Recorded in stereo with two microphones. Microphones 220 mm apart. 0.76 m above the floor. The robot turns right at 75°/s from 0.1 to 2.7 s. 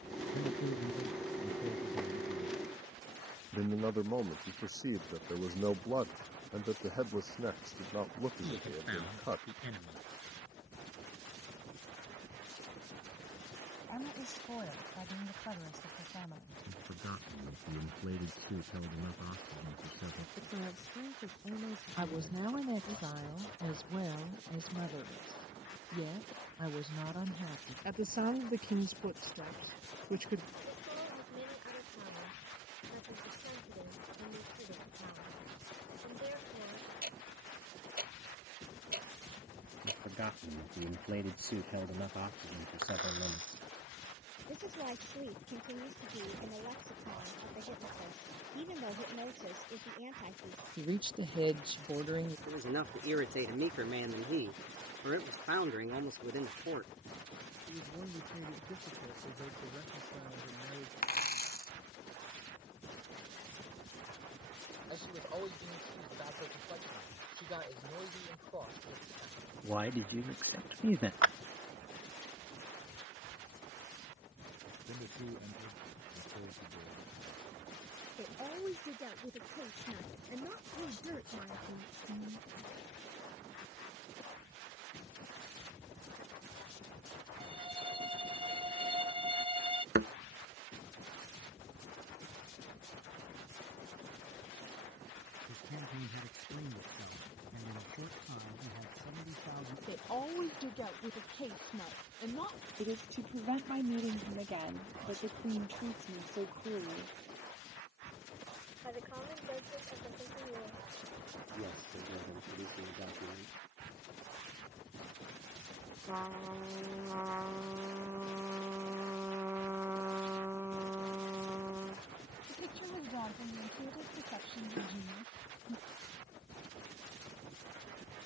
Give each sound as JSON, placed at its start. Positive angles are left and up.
{"t": 0.3, "sound": "a man speaking", "azimuth_deg": 85}
{"t": 3.5, "sound": "a man speaking", "side_deg": -15}
{"t": 8.4, "sound": "a man speaking", "side_deg": -60}
{"t": 13.9, "sound": "a woman speaking", "side_deg": 15}
{"t": 16.7, "sound": "a man speaking", "side_deg": -85}
{"t": 20.4, "sound": "a woman speaking", "side_deg": -15}
{"t": 22.0, "sound": "a woman speaking", "side_deg": -20}
{"t": 27.9, "sound": "a woman speaking", "side_deg": -40}
{"t": 30.6, "sound": "a woman speaking", "side_deg": -70}
{"t": 37.0, "sound": "ticking", "side_deg": -40}
{"t": 39.8, "sound": "a man speaking", "side_deg": -40}
{"t": 42.8, "sound": "a dropped coin", "side_deg": -60}
{"t": 44.5, "sound": "a woman speaking", "side_deg": -35}
{"t": 50.8, "sound": "a man speaking", "side_deg": -20}
{"t": 52.5, "sound": "a man speaking", "side_deg": -65}
{"t": 57.7, "sound": "a man speaking", "side_deg": -15}
{"t": 61.0, "sound": "a dropped coin", "side_deg": 40}
{"t": 64.9, "sound": "a man speaking", "side_deg": -20}
{"t": 69.6, "sound": "a man speaking", "side_deg": -5}
{"t": 71.2, "sound": "a clap", "side_deg": -65}
{"t": 74.9, "sound": "a man speaking", "side_deg": -55}
{"t": 78.2, "sound": "a woman speaking", "side_deg": -15}
{"t": 81.7, "sound": "a woman speaking", "side_deg": -85}
{"t": 87.4, "sound": "a violin", "side_deg": -25}
{"t": 90.0, "sound": "a thud", "side_deg": -50}
{"t": 95.5, "sound": "a man speaking", "side_deg": -55}
{"t": 99.9, "sound": "a woman speaking", "side_deg": 20}
{"t": 102.8, "sound": "a woman speaking", "side_deg": -30}
{"t": 108.8, "sound": "a woman speaking", "side_deg": -5}
{"t": 111.5, "sound": "a man speaking", "side_deg": -35}
{"t": 116.1, "sound": "a trumpet", "side_deg": -10}
{"t": 122.5, "sound": "a woman speaking", "side_deg": 20}
{"t": 124.8, "sound": "a snare drum", "side_deg": -55}